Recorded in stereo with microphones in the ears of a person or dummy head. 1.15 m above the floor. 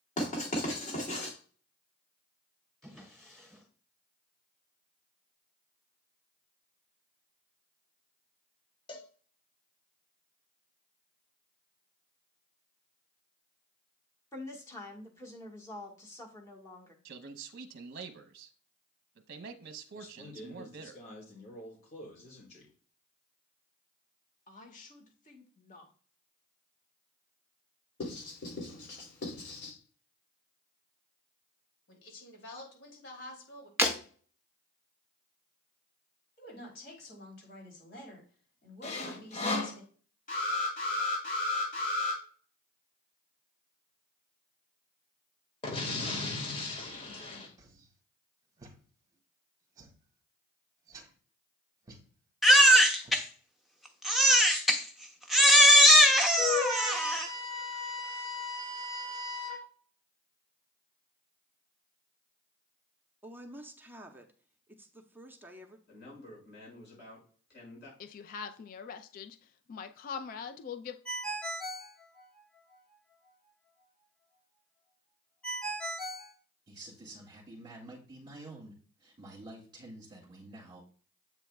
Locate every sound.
0.2 s writing: 35° left (ahead or behind), 2.5 m
2.8 s a drawer: centre (ahead or behind), 3 m
8.9 s a cowbell: 25° left (ahead or behind), 0.8 m
14.3 s a woman speaking: 10° left (ahead or behind), 1.4 m
17.1 s a man speaking: 50° right (ahead or behind), 0.8 m
19.9 s a man speaking: 50° left (ahead or behind), 2 m
24.5 s a woman speaking: 35° left (ahead or behind), 1.4 m
28.0 s writing: 60° left (ahead or behind), 2.5 m
31.9 s a woman speaking: 65° left (ahead or behind), 3 m
33.8 s breaking glass: 10° right (ahead or behind), 1.7 m
36.4 s a woman speaking: 45° left (ahead or behind), 3 m
38.8 s sawing: 50° left (ahead or behind), 2.5 m
40.3 s an alarm: 40° left (ahead or behind), 4 m
45.6 s an explosion: 25° left (ahead or behind), 1.5 m
47.6 s a whoosh: 15° right (ahead or behind), 1.5 m
52.4 s a baby crying: 5° right (ahead or behind), 0.7 m
56.4 s a flute: 20° left (ahead or behind), 4 m
63.2 s a woman speaking: 10° right (ahead or behind), 0.6 m
65.9 s a man speaking: 55° left (ahead or behind), 5.5 m
68.0 s a woman speaking: 55° left (ahead or behind), 0.5 m
71.0 s a ringtone: 10° left (ahead or behind), 1.9 m
76.7 s a man speaking: 20° right (ahead or behind), 1.9 m